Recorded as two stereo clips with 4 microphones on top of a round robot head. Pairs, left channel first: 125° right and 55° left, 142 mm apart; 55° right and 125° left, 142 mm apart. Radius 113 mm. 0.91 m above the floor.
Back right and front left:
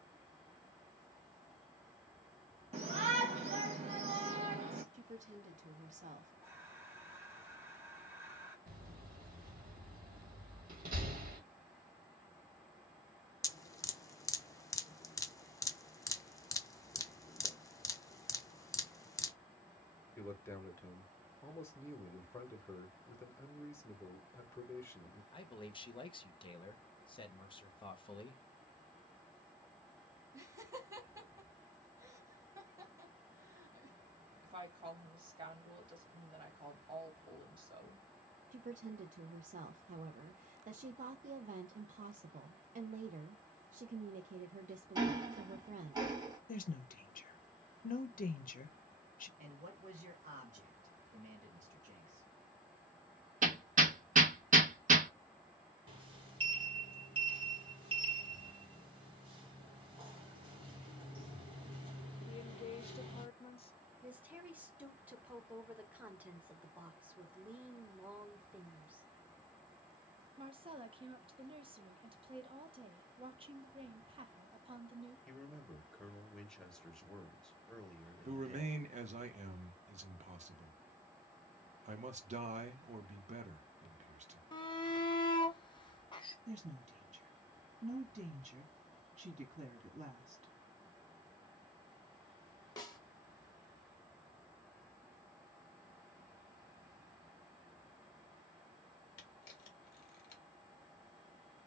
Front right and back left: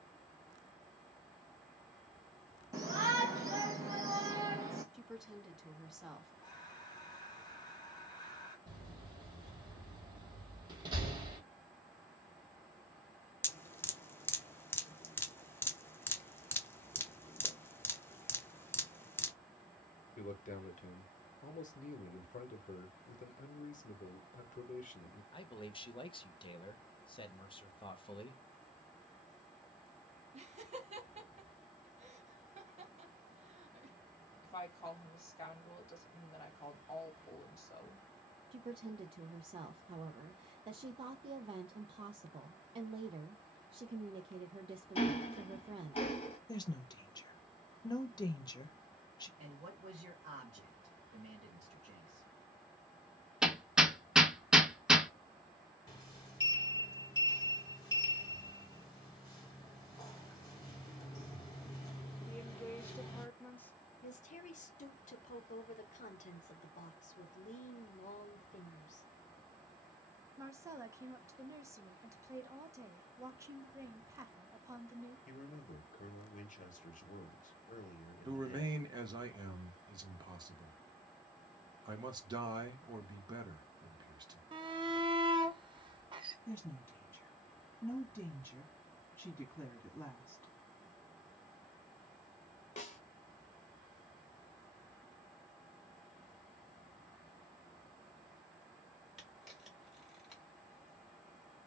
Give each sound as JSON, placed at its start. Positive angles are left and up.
{"t": 2.7, "sound": "a shout", "azimuth_deg": 65, "distance_m": 0.8}
{"t": 4.9, "sound": "a woman speaking", "azimuth_deg": 40, "distance_m": 0.9}
{"t": 6.4, "sound": "breathing", "azimuth_deg": -10, "distance_m": 1.0}
{"t": 8.7, "sound": "a door slam", "azimuth_deg": 70, "distance_m": 1.2}
{"t": 13.4, "sound": "dripping", "azimuth_deg": -105, "distance_m": 0.6}
{"t": 20.2, "sound": "a man speaking", "azimuth_deg": -60, "distance_m": 0.9}
{"t": 25.3, "sound": "a man speaking", "azimuth_deg": -90, "distance_m": 0.7}
{"t": 30.3, "sound": "laughter", "azimuth_deg": 115, "distance_m": 1.1}
{"t": 34.4, "sound": "a woman speaking", "azimuth_deg": 10, "distance_m": 1.4}
{"t": 38.5, "sound": "a woman speaking", "azimuth_deg": 75, "distance_m": 0.5}
{"t": 45.0, "sound": "ticking", "azimuth_deg": -5, "distance_m": 1.1}
{"t": 46.5, "sound": "a woman speaking", "azimuth_deg": -115, "distance_m": 0.5}
{"t": 49.4, "sound": "a man speaking", "azimuth_deg": 85, "distance_m": 0.9}
{"t": 53.4, "sound": "hammering", "azimuth_deg": 40, "distance_m": 0.8}
{"t": 55.9, "sound": "a sliding door", "azimuth_deg": 10, "distance_m": 1.4}
{"t": 62.3, "sound": "a woman speaking", "azimuth_deg": -125, "distance_m": 0.6}
{"t": 64.0, "sound": "a woman speaking", "azimuth_deg": -25, "distance_m": 0.8}
{"t": 70.4, "sound": "a woman speaking", "azimuth_deg": 70, "distance_m": 0.8}
{"t": 75.3, "sound": "a man speaking", "azimuth_deg": -40, "distance_m": 1.0}
{"t": 78.2, "sound": "a man speaking", "azimuth_deg": 70, "distance_m": 0.8}
{"t": 84.5, "sound": "a shout", "azimuth_deg": 180, "distance_m": 0.8}
{"t": 86.5, "sound": "a woman speaking", "azimuth_deg": 20, "distance_m": 1.6}
{"t": 92.8, "sound": "a snare drum", "azimuth_deg": -70, "distance_m": 0.9}
{"t": 99.2, "sound": "a camera shutter", "azimuth_deg": -145, "distance_m": 0.5}